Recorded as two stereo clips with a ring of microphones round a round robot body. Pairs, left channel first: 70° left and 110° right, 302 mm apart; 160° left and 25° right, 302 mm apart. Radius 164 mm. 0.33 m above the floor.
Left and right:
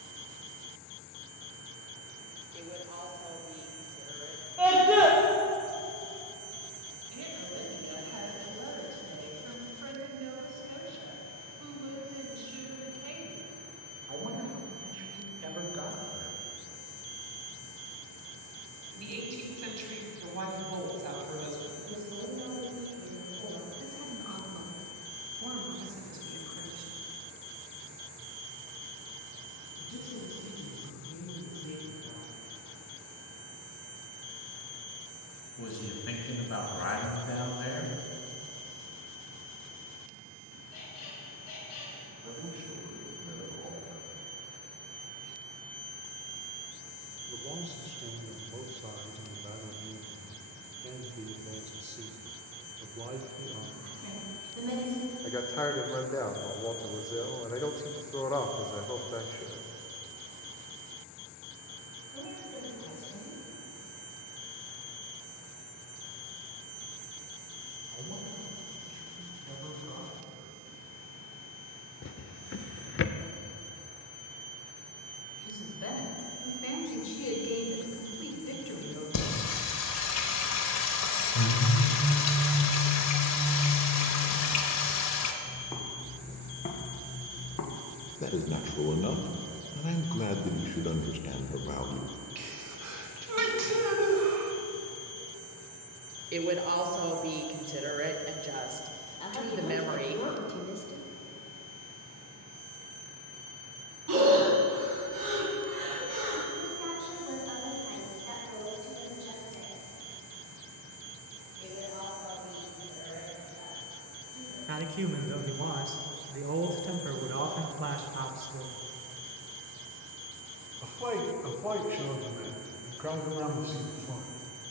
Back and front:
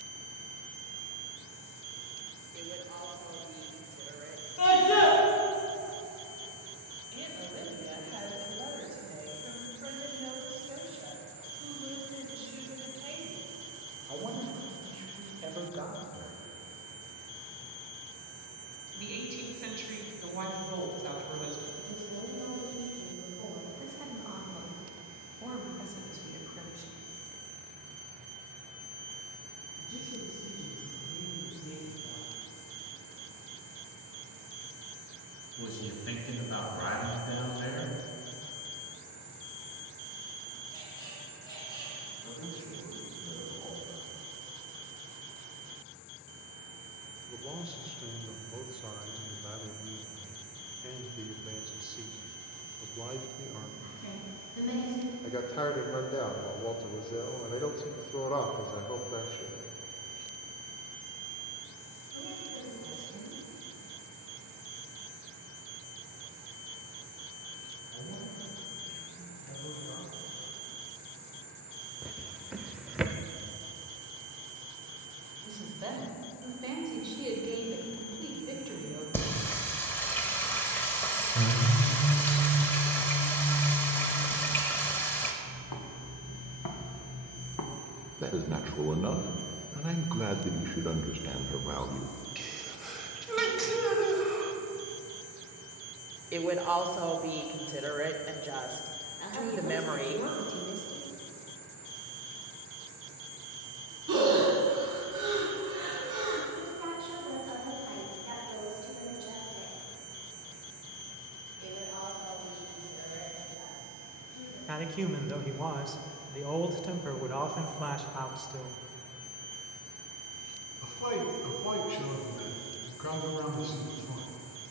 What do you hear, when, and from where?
2.5 s a woman speaking: 55° right, 1.4 m
4.6 s a scream: 165° left, 1.2 m
7.1 s a woman speaking: 90° right, 2.5 m
14.1 s a man speaking: 90° right, 1.8 m
18.9 s a woman speaking: 80° right, 2 m
21.8 s a woman speaking: 170° right, 3.5 m
23.8 s a woman speaking: 100° right, 2 m
29.8 s a woman speaking: 105° left, 4 m
35.6 s a man speaking: 115° left, 2 m
40.7 s a squeak: 80° left, 3 m
42.2 s a man speaking: 125° right, 2 m
47.3 s a man speaking: 105° right, 0.9 m
53.8 s a woman speaking: 155° right, 3.5 m
55.2 s a man speaking: 125° left, 0.9 m
62.1 s a woman speaking: 140° left, 3 m
67.9 s a man speaking: 140° right, 2 m
72.0 s a drawer: 65° left, 0.5 m
75.5 s a woman speaking: 50° left, 1.8 m
79.1 s singing: 75° left, 1.2 m
85.4 s footsteps: 155° left, 2 m; by 88.1 s 105° left, 1.6 m
88.2 s a man speaking: 55° left, 0.8 m
92.3 s a sneeze: 110° right, 1.9 m
96.3 s a woman speaking: 100° right, 0.9 m
99.2 s a woman speaking: 120° left, 1.3 m
104.1 s breathing: 100° right, 3 m
106.6 s a woman speaking: 95° right, 4 m
111.6 s a woman speaking: 175° right, 3 m
114.7 s a man speaking: 115° right, 1.0 m
120.8 s a man speaking: 165° left, 1.7 m